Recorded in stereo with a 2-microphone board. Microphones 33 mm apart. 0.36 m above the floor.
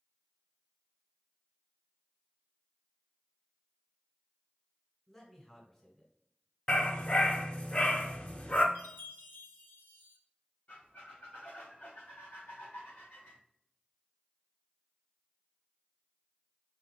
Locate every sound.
5.1 s a man speaking: 15° left (ahead or behind), 1.6 m
6.7 s a dog barking: 40° left (ahead or behind), 1.0 m
8.8 s a chime: 85° left, 1.1 m
10.7 s a squeak: 45° left (ahead or behind), 1.5 m